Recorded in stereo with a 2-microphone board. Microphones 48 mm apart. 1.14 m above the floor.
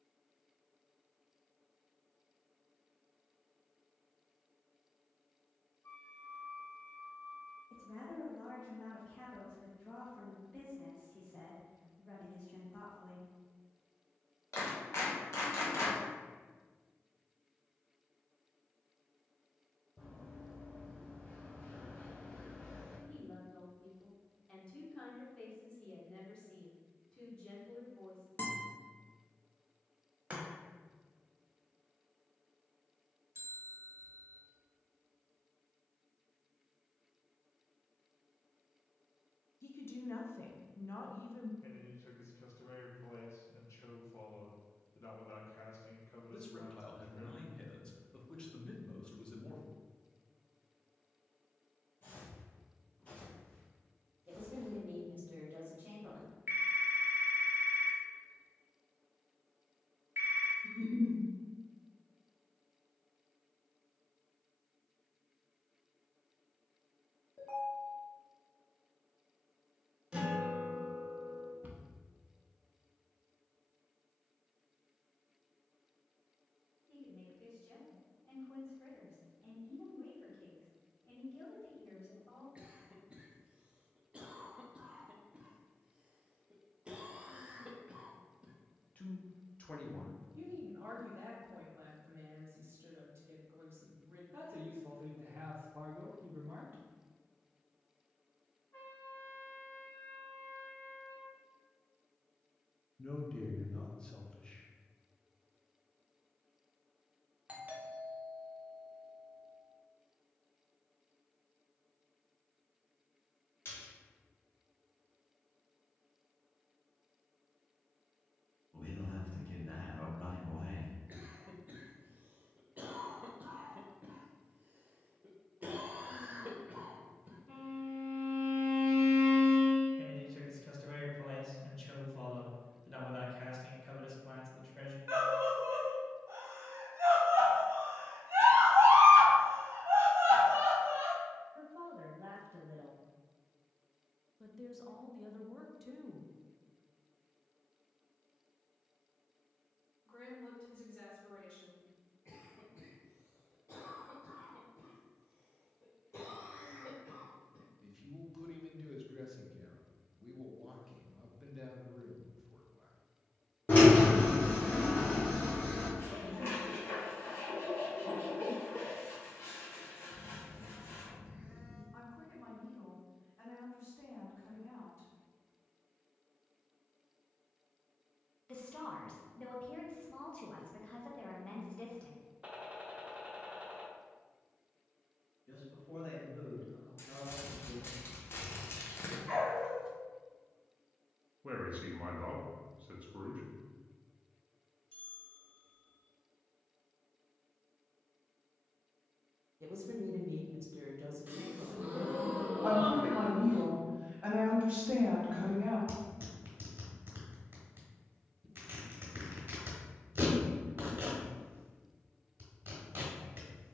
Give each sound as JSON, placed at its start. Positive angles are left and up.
{"t": 5.8, "sound": "a flute", "side_deg": 80, "distance_m": 0.8}
{"t": 7.7, "sound": "a woman speaking", "side_deg": 25, "distance_m": 0.8}
{"t": 14.5, "sound": "a clap", "side_deg": 70, "distance_m": 0.9}
{"t": 20.0, "sound": "running footsteps", "side_deg": 20, "distance_m": 1.9}
{"t": 23.1, "sound": "a woman speaking", "side_deg": 20, "distance_m": 1.1}
{"t": 28.4, "sound": "a guitar", "side_deg": 40, "distance_m": 0.6}
{"t": 30.3, "sound": "chopping", "side_deg": -30, "distance_m": 1.0}
{"t": 33.4, "sound": "a bell", "side_deg": -65, "distance_m": 0.8}
{"t": 39.6, "sound": "a woman speaking", "side_deg": 60, "distance_m": 0.5}
{"t": 41.6, "sound": "a man speaking", "side_deg": 75, "distance_m": 0.9}
{"t": 46.3, "sound": "a man speaking", "side_deg": 20, "distance_m": 0.7}
{"t": 52.0, "sound": "footsteps", "side_deg": 40, "distance_m": 1.5}
{"t": 54.3, "sound": "a woman speaking", "side_deg": -35, "distance_m": 1.1}
{"t": 56.5, "sound": "a phone ringing", "side_deg": -50, "distance_m": 0.7}
{"t": 60.6, "sound": "a giggle", "side_deg": 60, "distance_m": 1.7}
{"t": 67.4, "sound": "a ringtone", "side_deg": 55, "distance_m": 0.9}
{"t": 70.1, "sound": "a guitar", "side_deg": -20, "distance_m": 0.7}
{"t": 71.6, "sound": "a cupboard door", "side_deg": -35, "distance_m": 0.5}
{"t": 76.9, "sound": "a woman speaking", "side_deg": 70, "distance_m": 1.6}
{"t": 82.5, "sound": "a cough", "side_deg": -20, "distance_m": 0.6}
{"t": 89.0, "sound": "a man speaking", "side_deg": 30, "distance_m": 0.7}
{"t": 90.3, "sound": "a woman speaking", "side_deg": -60, "distance_m": 1.0}
{"t": 94.3, "sound": "a man speaking", "side_deg": -45, "distance_m": 0.5}
{"t": 98.7, "sound": "a trumpet", "side_deg": 65, "distance_m": 1.4}
{"t": 103.0, "sound": "a man speaking", "side_deg": 20, "distance_m": 0.6}
{"t": 107.5, "sound": "a doorbell", "side_deg": -25, "distance_m": 0.7}
{"t": 113.7, "sound": "a splash", "side_deg": 55, "distance_m": 0.9}
{"t": 118.7, "sound": "a man speaking", "side_deg": 30, "distance_m": 1.1}
{"t": 121.1, "sound": "a cough", "side_deg": -35, "distance_m": 0.8}
{"t": 127.5, "sound": "a violin", "side_deg": 45, "distance_m": 1.7}
{"t": 130.0, "sound": "a man speaking", "side_deg": 5, "distance_m": 1.1}
{"t": 135.1, "sound": "a scream", "side_deg": -60, "distance_m": 0.9}
{"t": 141.6, "sound": "a woman speaking", "side_deg": -60, "distance_m": 0.8}
{"t": 144.4, "sound": "a woman speaking", "side_deg": -5, "distance_m": 0.6}
{"t": 150.1, "sound": "a woman speaking", "side_deg": 25, "distance_m": 1.3}
{"t": 152.2, "sound": "a cough", "side_deg": 75, "distance_m": 1.7}
{"t": 157.8, "sound": "a man speaking", "side_deg": -5, "distance_m": 0.7}
{"t": 163.7, "sound": "a drill", "side_deg": 40, "distance_m": 1.3}
{"t": 166.0, "sound": "dishes clattering", "side_deg": 60, "distance_m": 1.0}
{"t": 170.1, "sound": "a phone buzzing", "side_deg": -20, "distance_m": 0.9}
{"t": 171.9, "sound": "a woman speaking", "side_deg": 75, "distance_m": 1.9}
{"t": 178.5, "sound": "a woman speaking", "side_deg": 25, "distance_m": 0.8}
{"t": 182.4, "sound": "a gunshot", "side_deg": -25, "distance_m": 0.6}
{"t": 185.5, "sound": "a man speaking", "side_deg": 65, "distance_m": 1.7}
{"t": 187.0, "sound": "crumpling", "side_deg": 55, "distance_m": 0.6}
{"t": 189.3, "sound": "a dog barking", "side_deg": -10, "distance_m": 0.9}
{"t": 191.4, "sound": "a man speaking", "side_deg": -30, "distance_m": 0.6}
{"t": 194.9, "sound": "a bell", "side_deg": 20, "distance_m": 1.4}
{"t": 199.6, "sound": "a woman speaking", "side_deg": -65, "distance_m": 0.8}
{"t": 201.3, "sound": "a gasp", "side_deg": -35, "distance_m": 0.7}
{"t": 202.6, "sound": "a woman speaking", "side_deg": -25, "distance_m": 1.1}
{"t": 205.9, "sound": "tearing paper", "side_deg": -50, "distance_m": 1.2}